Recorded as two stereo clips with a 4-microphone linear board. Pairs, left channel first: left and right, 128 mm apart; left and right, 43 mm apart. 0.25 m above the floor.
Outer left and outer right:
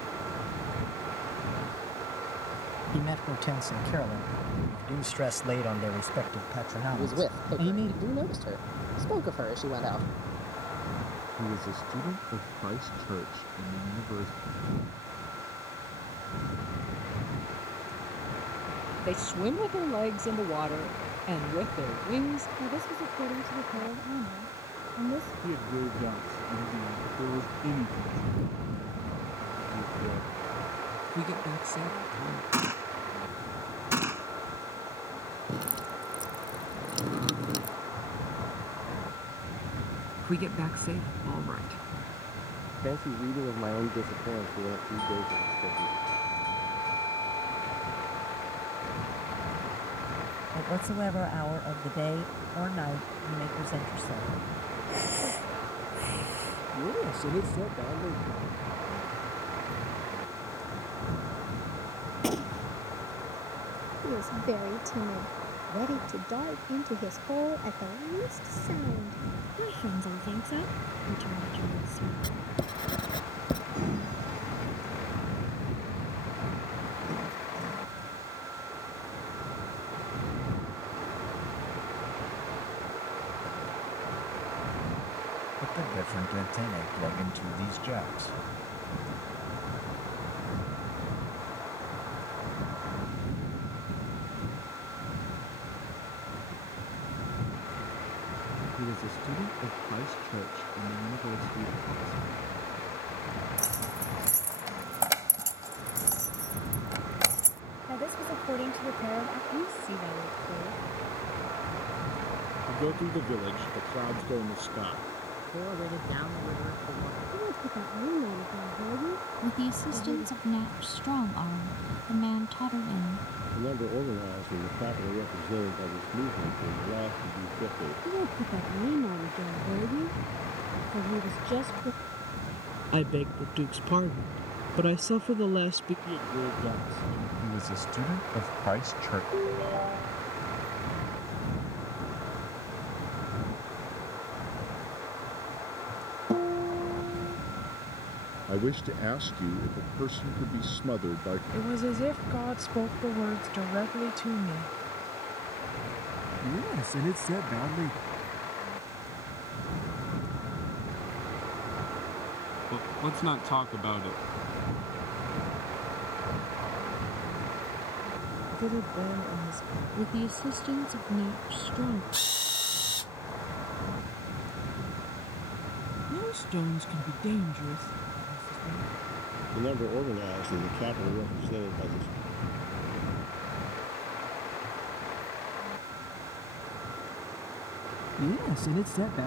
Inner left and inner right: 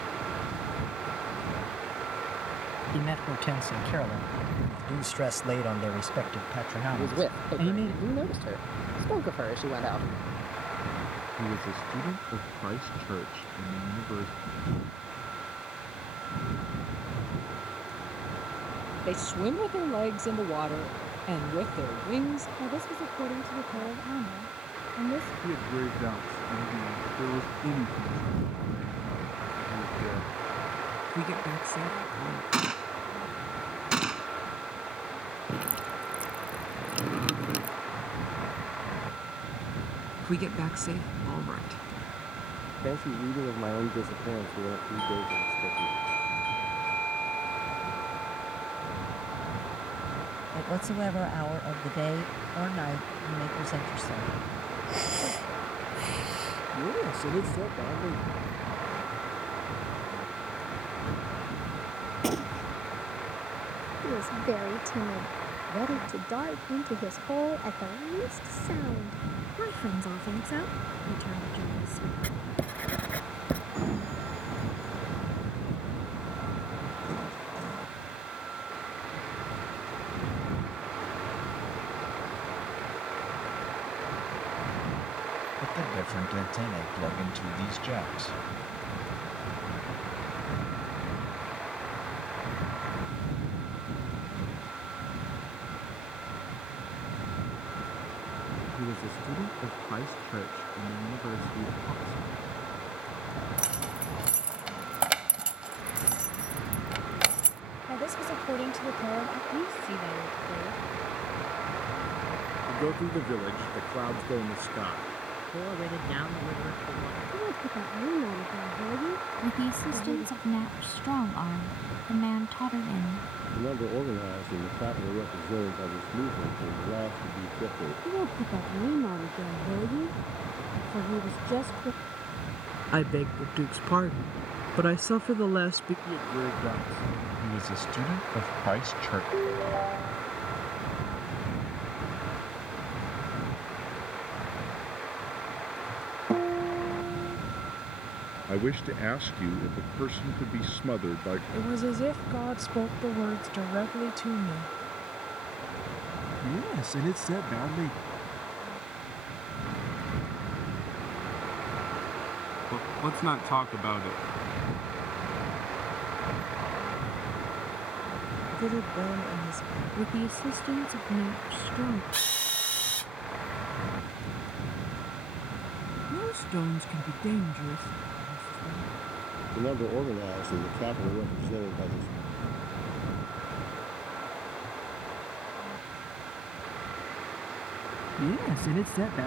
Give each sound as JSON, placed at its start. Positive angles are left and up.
{"t": 2.9, "sound": "a man speaking", "side_deg": 35}
{"t": 6.9, "sound": "a man speaking", "side_deg": -30}
{"t": 11.4, "sound": "a man speaking", "side_deg": -35}
{"t": 19.1, "sound": "a woman speaking", "side_deg": -5}
{"t": 22.6, "sound": "a woman speaking", "side_deg": -70}
{"t": 25.4, "sound": "a man speaking", "side_deg": -60}
{"t": 31.1, "sound": "a woman speaking", "side_deg": -50}
{"t": 32.5, "sound": "a gunshot", "side_deg": -20}
{"t": 35.5, "sound": "dripping", "side_deg": -40}
{"t": 40.2, "sound": "a woman speaking", "side_deg": -10}
{"t": 42.8, "sound": "a man speaking", "side_deg": -5}
{"t": 45.0, "sound": "a doorbell", "side_deg": 35}
{"t": 50.5, "sound": "a woman speaking", "side_deg": 15}
{"t": 54.9, "sound": "breathing", "side_deg": -20}
{"t": 56.7, "sound": "a man speaking", "side_deg": -5}
{"t": 62.2, "sound": "a gunshot", "side_deg": 5}
{"t": 64.0, "sound": "a woman speaking", "side_deg": -65}
{"t": 69.6, "sound": "a woman speaking", "side_deg": 65}
{"t": 72.2, "sound": "writing", "side_deg": 40}
{"t": 73.8, "sound": "a sliding door", "side_deg": -70}
{"t": 85.6, "sound": "a man speaking", "side_deg": 20}
{"t": 98.8, "sound": "a man speaking", "side_deg": 60}
{"t": 103.6, "sound": "keys jangling", "side_deg": -25}
{"t": 107.9, "sound": "a woman speaking", "side_deg": -15}
{"t": 109.5, "sound": "a woman speaking", "side_deg": -20}
{"t": 112.7, "sound": "a man speaking", "side_deg": -55}
{"t": 115.5, "sound": "a man speaking", "side_deg": -30}
{"t": 117.3, "sound": "a woman speaking", "side_deg": -65}
{"t": 119.4, "sound": "a woman speaking", "side_deg": 50}
{"t": 123.5, "sound": "a man speaking", "side_deg": -70}
{"t": 128.1, "sound": "a woman speaking", "side_deg": -75}
{"t": 132.9, "sound": "a woman speaking", "side_deg": -65}
{"t": 136.1, "sound": "a man speaking", "side_deg": -75}
{"t": 137.4, "sound": "a man speaking", "side_deg": 25}
{"t": 139.3, "sound": "a ringtone", "side_deg": -80}
{"t": 146.3, "sound": "a guitar", "side_deg": -65}
{"t": 148.5, "sound": "a man speaking", "side_deg": -40}
{"t": 151.5, "sound": "a woman speaking", "side_deg": -5}
{"t": 156.4, "sound": "a man speaking", "side_deg": -20}
{"t": 162.7, "sound": "a man speaking", "side_deg": 55}
{"t": 168.5, "sound": "a woman speaking", "side_deg": -85}
{"t": 170.0, "sound": "a woman speaking", "side_deg": -45}
{"t": 172.1, "sound": "a drill", "side_deg": 40}
{"t": 176.1, "sound": "a woman speaking", "side_deg": 55}
{"t": 179.6, "sound": "a man speaking", "side_deg": -80}
{"t": 188.2, "sound": "a man speaking", "side_deg": 40}